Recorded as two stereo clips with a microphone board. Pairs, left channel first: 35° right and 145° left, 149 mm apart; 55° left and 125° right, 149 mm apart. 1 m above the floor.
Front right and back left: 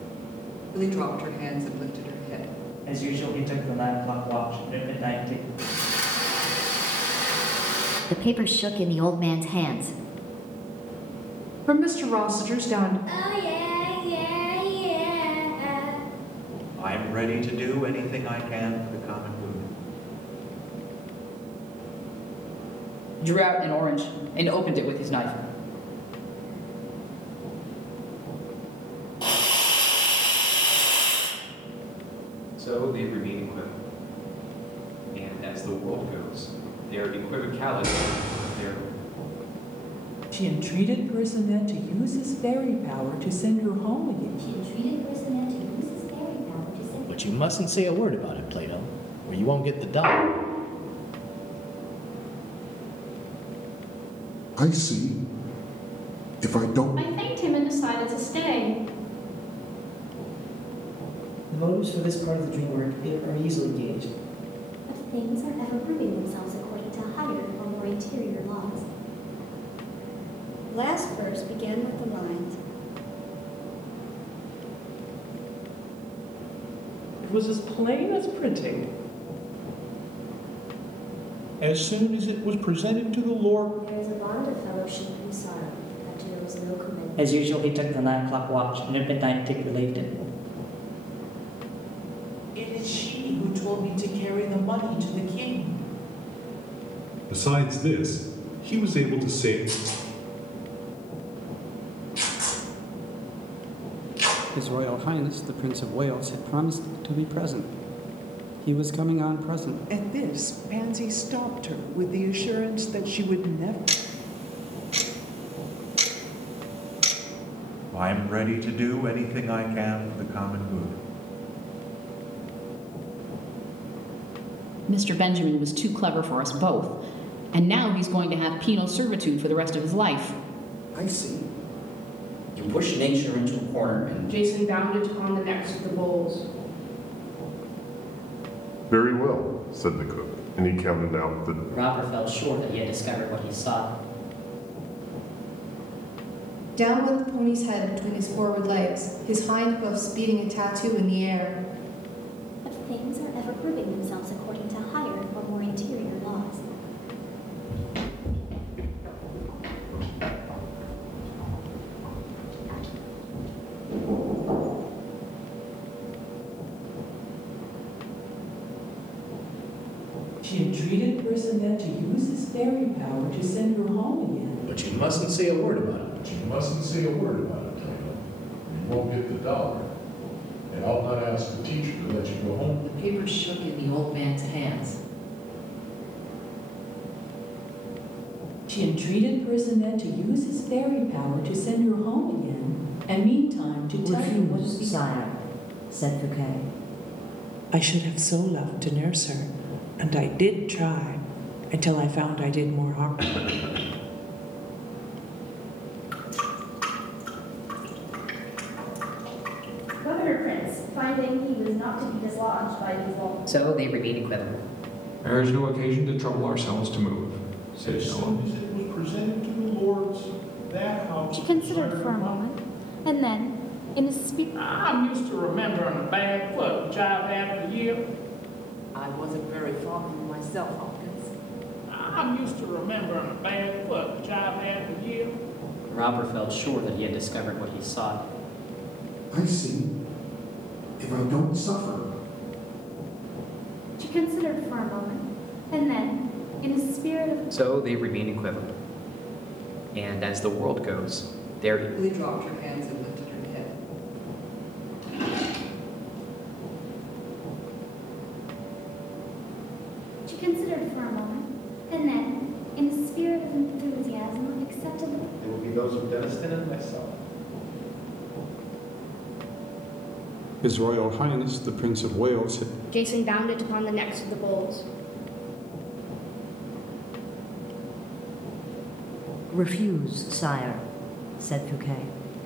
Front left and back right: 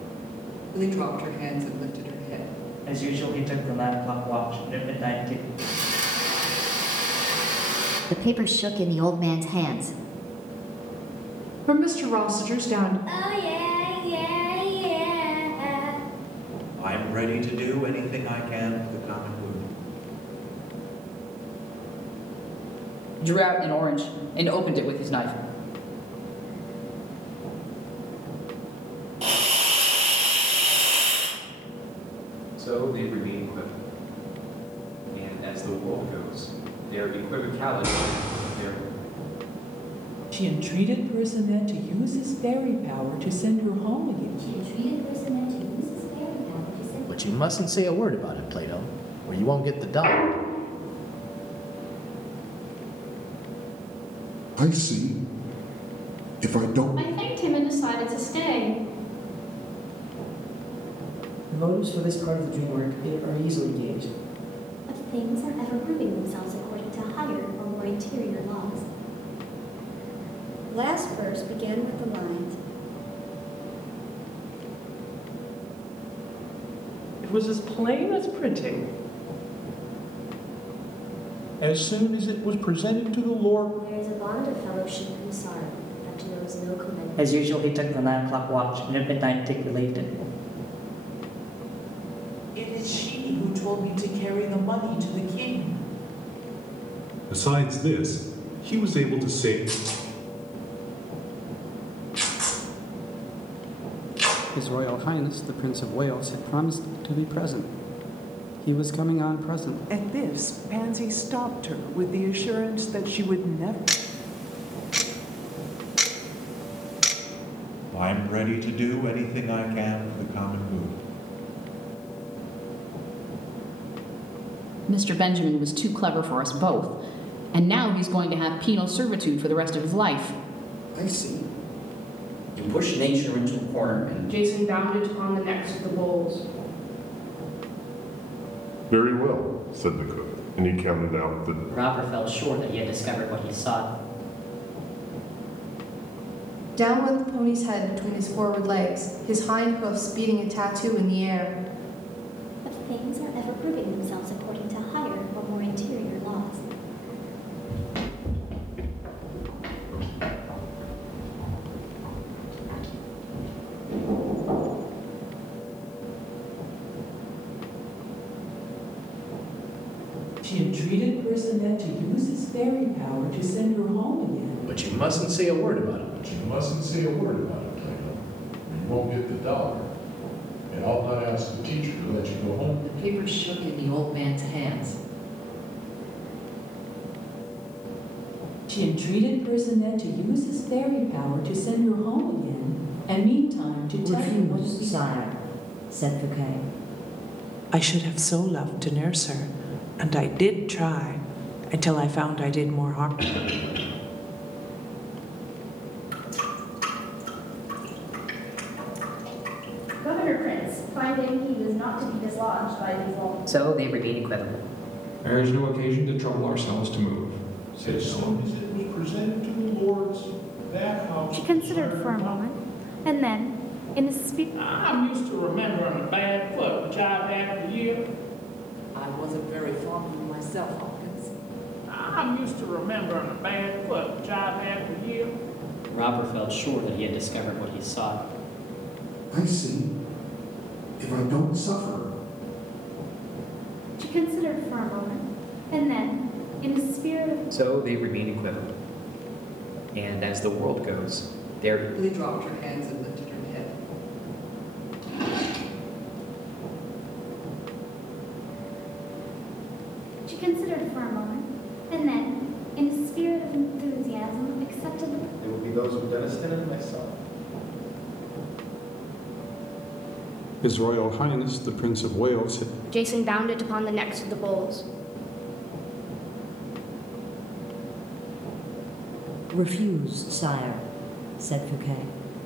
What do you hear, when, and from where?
0.7 s a woman speaking: 115° right, 3 m
2.9 s a man speaking: 40° right, 5 m
5.6 s sawing: 110° right, 1.7 m
8.1 s a woman speaking: 90° right, 0.7 m
11.7 s a woman speaking: 140° right, 1.9 m
13.1 s singing: 45° right, 3 m
16.8 s a man speaking: 115° right, 2.5 m
23.2 s a man speaking: 5° left, 1.3 m
29.2 s a hiss: 90° right, 1.6 m
32.6 s a man speaking: 65° right, 5 m
37.8 s an explosion: 50° right, 3 m
40.3 s a woman speaking: 105° right, 1.5 m
44.4 s a woman speaking: 5° left, 5.5 m
47.1 s a man speaking: 5° right, 0.6 m
50.0 s a clunk: 60° left, 0.8 m
54.6 s a man speaking: 100° right, 0.9 m
57.0 s a woman speaking: straight ahead, 2.5 m
61.5 s a man speaking: 70° right, 4 m
64.9 s a woman speaking: 35° right, 4 m
70.7 s a woman speaking: 75° right, 1.5 m
77.2 s a woman speaking: 25° right, 1.7 m
81.6 s a man speaking: 110° left, 0.9 m
83.8 s a woman speaking: 30° right, 3.5 m
87.2 s a man speaking: straight behind, 1.2 m
92.5 s a man speaking: 15° right, 3.5 m
97.3 s a man speaking: 175° right, 1.9 m
99.7 s tearing paper: 30° right, 2.5 m
104.5 s a man speaking: 105° left, 0.5 m
109.9 s a woman speaking: 160° left, 0.7 m
113.9 s ticking: 150° left, 0.7 m
117.9 s a man speaking: 75° left, 1.1 m
124.9 s a woman speaking: straight behind, 0.8 m
130.9 s a man speaking: 40° left, 1.4 m
132.6 s a man speaking: 15° right, 3.5 m
134.3 s a woman speaking: 45° right, 4.5 m
138.9 s a man speaking: 100° right, 1.0 m
141.7 s a man speaking: 40° right, 3 m
146.8 s a woman speaking: 175° left, 1.8 m
152.7 s a woman speaking: 90° right, 2 m
157.7 s running footsteps: 60° right, 3.5 m; by 163.5 s 10° left, 6.5 m
163.9 s knocking: 160° right, 1.5 m
170.4 s a woman speaking: 55° right, 3.5 m
174.7 s a man speaking: 40° right, 2 m
176.1 s a man speaking: 95° right, 5 m
182.8 s a woman speaking: 70° right, 1.8 m
188.7 s a woman speaking: 5° right, 2 m
194.0 s a woman speaking: 85° right, 0.9 m
197.7 s a woman speaking: 145° left, 0.8 m
203.2 s a cough: 35° left, 1.5 m
206.1 s a running tap: 115° right, 2.5 m
210.0 s a woman speaking: 40° right, 4 m
213.5 s a man speaking: 55° right, 1.2 m
215.2 s a man speaking: 20° left, 2.5 m
217.8 s a man speaking: 10° left, 5.5 m
221.3 s a woman speaking: 55° right, 0.5 m
224.6 s a woman speaking: 25° left, 3 m
228.9 s a woman speaking: 115° right, 2.5 m
231.9 s a woman speaking: 55° right, 1.7 m
235.9 s a man speaking: 20° left, 1.3 m
239.3 s a man speaking: 20° right, 5.5 m
244.0 s a woman speaking: 100° right, 2 m
247.5 s a man speaking: 130° right, 1.2 m
252.0 s a woman speaking: 25° right, 5.5 m
255.0 s a drawer: 5° right, 2.5 m
260.3 s a woman speaking: 40° right, 3.5 m
265.4 s a man speaking: 70° right, 5 m
270.6 s a man speaking: 100° left, 0.8 m
272.9 s a woman speaking: 35° right, 1.0 m
279.5 s a woman speaking: 115° right, 0.6 m